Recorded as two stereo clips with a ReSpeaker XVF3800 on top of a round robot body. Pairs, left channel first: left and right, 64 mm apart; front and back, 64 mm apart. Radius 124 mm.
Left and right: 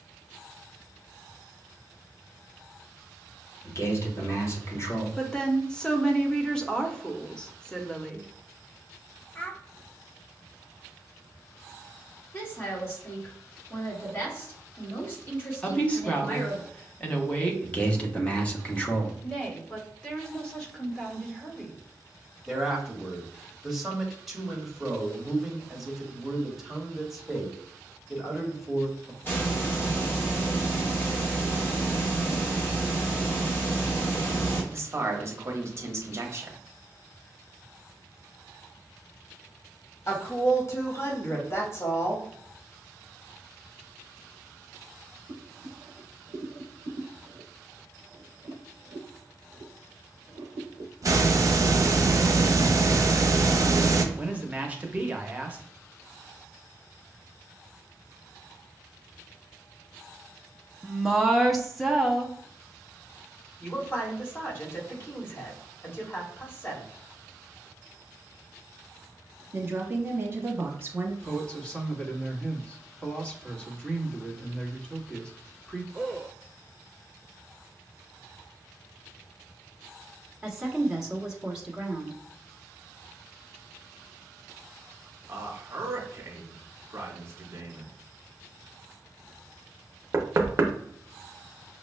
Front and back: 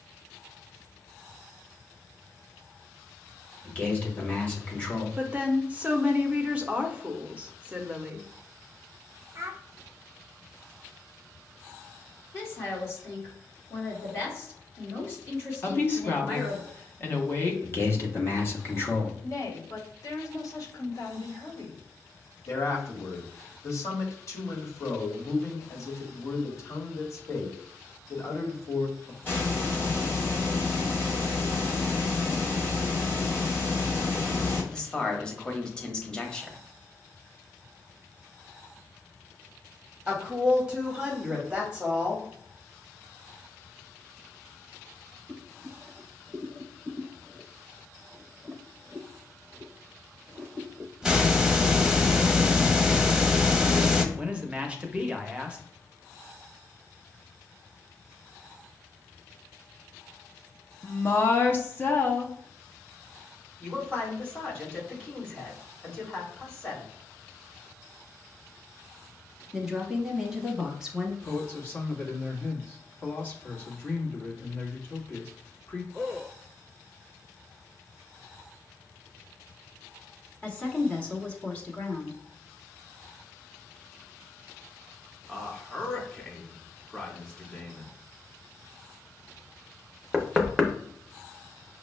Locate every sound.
3.6 s a man speaking: 60° left, 1.4 m
5.2 s a woman speaking: 150° left, 0.9 m
9.3 s a child speaking: 145° left, 0.7 m
12.3 s a woman speaking: 35° left, 1.9 m
15.6 s a woman speaking: 30° left, 1.1 m
17.6 s a man speaking: 25° left, 1.2 m
19.2 s a woman speaking: 15° left, 1.5 m
22.5 s a man speaking: 5° right, 1.5 m
29.2 s a hiss: 40° left, 1.6 m
34.7 s a man speaking: 75° right, 1.1 m
40.1 s a woman speaking: 100° left, 1.0 m
45.3 s boiling: 90° right, 0.7 m
51.0 s a hiss: 100° right, 0.7 m
54.1 s a man speaking: 130° right, 0.8 m
60.8 s a woman speaking: straight ahead, 0.8 m
63.6 s a man speaking: 60° left, 1.7 m
69.5 s a woman speaking: 105° right, 1.1 m
71.2 s a man speaking: 25° left, 1.4 m
75.9 s a man speaking: 95° right, 1.5 m
80.4 s a woman speaking: 30° right, 1.4 m
85.3 s a man speaking: 80° right, 1.2 m
90.1 s knocking: 90° right, 0.8 m